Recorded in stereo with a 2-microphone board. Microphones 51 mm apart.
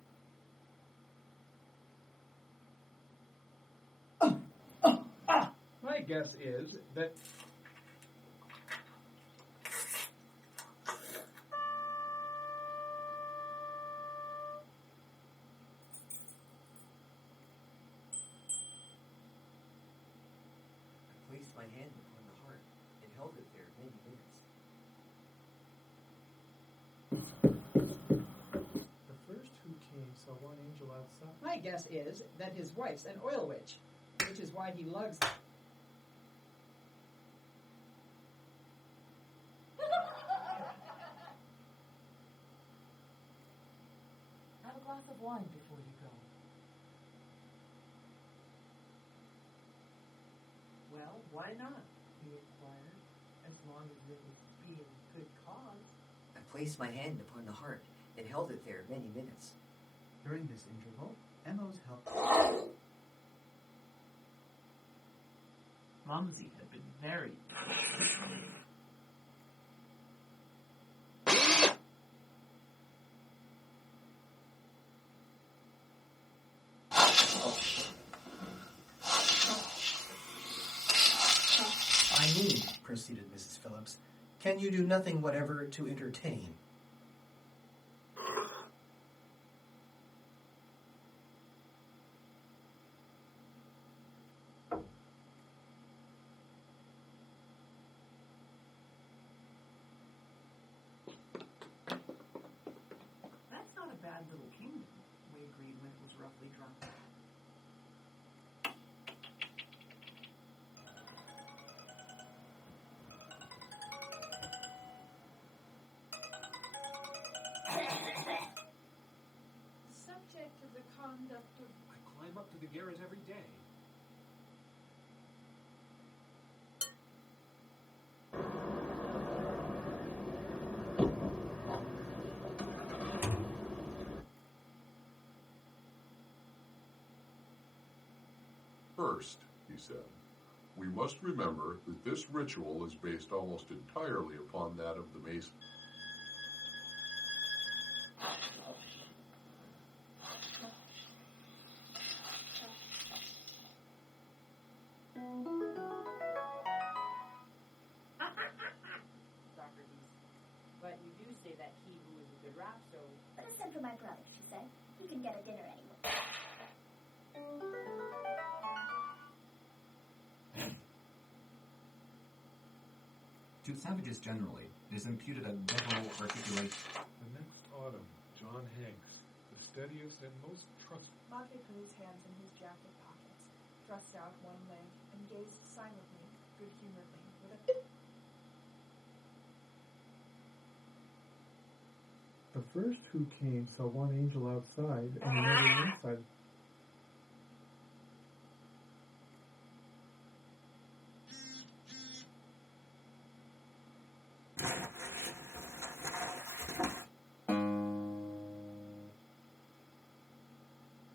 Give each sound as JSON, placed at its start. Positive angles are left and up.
{"t": 4.2, "sound": "a shout", "side_deg": 35, "distance_m": 1.6}
{"t": 5.8, "sound": "a woman speaking", "side_deg": 25, "distance_m": 0.9}
{"t": 7.2, "sound": "chewing", "side_deg": 0, "distance_m": 1.0}
{"t": 11.5, "sound": "a trumpet", "side_deg": 70, "distance_m": 0.5}
{"t": 15.8, "sound": "keys jangling", "side_deg": 55, "distance_m": 1.5}
{"t": 18.1, "sound": "a bell", "side_deg": -40, "distance_m": 1.1}
{"t": 21.1, "sound": "a man speaking", "side_deg": -10, "distance_m": 1.8}
{"t": 27.1, "sound": "writing", "side_deg": 35, "distance_m": 1.5}
{"t": 29.1, "sound": "a man speaking", "side_deg": -5, "distance_m": 0.9}
{"t": 31.4, "sound": "a woman speaking", "side_deg": 10, "distance_m": 0.9}
{"t": 34.2, "sound": "a clap", "side_deg": 0, "distance_m": 1.7}
{"t": 39.8, "sound": "laughter", "side_deg": 10, "distance_m": 1.7}
{"t": 44.6, "sound": "a woman speaking", "side_deg": -40, "distance_m": 1.8}
{"t": 50.9, "sound": "a woman speaking", "side_deg": 40, "distance_m": 1.7}
{"t": 56.4, "sound": "a man speaking", "side_deg": 0, "distance_m": 1.1}
{"t": 60.2, "sound": "a man speaking", "side_deg": 5, "distance_m": 1.8}
{"t": 62.1, "sound": "a whoosh", "side_deg": -25, "distance_m": 1.5}
{"t": 66.0, "sound": "a woman speaking", "side_deg": -45, "distance_m": 1.8}
{"t": 67.5, "sound": "a sneeze", "side_deg": -45, "distance_m": 1.9}
{"t": 71.3, "sound": "a drill", "side_deg": 15, "distance_m": 0.7}
{"t": 76.9, "sound": "breathing", "side_deg": 10, "distance_m": 0.9}
{"t": 82.2, "sound": "a man speaking", "side_deg": -10, "distance_m": 1.6}
{"t": 88.2, "sound": "a cough", "side_deg": 25, "distance_m": 1.2}
{"t": 94.7, "sound": "knocking", "side_deg": 25, "distance_m": 1.4}
{"t": 101.1, "sound": "running footsteps", "side_deg": -25, "distance_m": 0.6}
{"t": 103.5, "sound": "a woman speaking", "side_deg": 45, "distance_m": 1.9}
{"t": 106.8, "sound": "a gunshot", "side_deg": 15, "distance_m": 1.3}
{"t": 108.6, "sound": "a crack", "side_deg": 5, "distance_m": 0.9}
{"t": 110.8, "sound": "a ringtone", "side_deg": -35, "distance_m": 1.4}
{"t": 117.7, "sound": "a cough", "side_deg": 10, "distance_m": 1.8}
{"t": 119.8, "sound": "a woman speaking", "side_deg": -10, "distance_m": 1.6}
{"t": 121.9, "sound": "a man speaking", "side_deg": 5, "distance_m": 1.5}
{"t": 126.8, "sound": "dishes clattering", "side_deg": -20, "distance_m": 1.1}
{"t": 128.3, "sound": "a door slam", "side_deg": 20, "distance_m": 0.6}
{"t": 133.2, "sound": "a thud", "side_deg": -55, "distance_m": 1.0}
{"t": 139.0, "sound": "a man speaking", "side_deg": 10, "distance_m": 1.2}
{"t": 145.6, "sound": "a violin", "side_deg": -35, "distance_m": 1.7}
{"t": 148.2, "sound": "breathing", "side_deg": -25, "distance_m": 0.8}
{"t": 155.2, "sound": "a ringtone", "side_deg": 0, "distance_m": 0.9}
{"t": 158.2, "sound": "laughter", "side_deg": -40, "distance_m": 1.9}
{"t": 159.6, "sound": "a man speaking", "side_deg": 10, "distance_m": 1.2}
{"t": 163.4, "sound": "a woman speaking", "side_deg": -30, "distance_m": 1.3}
{"t": 166.0, "sound": "a gunshot", "side_deg": 25, "distance_m": 0.6}
{"t": 167.3, "sound": "a ringtone", "side_deg": 20, "distance_m": 1.3}
{"t": 170.5, "sound": "a whoosh", "side_deg": -25, "distance_m": 1.4}
{"t": 173.6, "sound": "a man speaking", "side_deg": 5, "distance_m": 2.0}
{"t": 175.7, "sound": "tearing paper", "side_deg": -15, "distance_m": 0.6}
{"t": 177.2, "sound": "a man speaking", "side_deg": 25, "distance_m": 0.9}
{"t": 181.3, "sound": "a woman speaking", "side_deg": -25, "distance_m": 1.4}
{"t": 187.7, "sound": "a cowbell", "side_deg": 25, "distance_m": 1.1}
{"t": 192.5, "sound": "a man speaking", "side_deg": 30, "distance_m": 1.3}
{"t": 195.2, "sound": "a cat meowing", "side_deg": 45, "distance_m": 0.5}
{"t": 201.3, "sound": "a phone buzzing", "side_deg": 15, "distance_m": 1.4}
{"t": 204.6, "sound": "crumpling", "side_deg": -65, "distance_m": 0.9}
{"t": 207.5, "sound": "a guitar", "side_deg": 30, "distance_m": 1.4}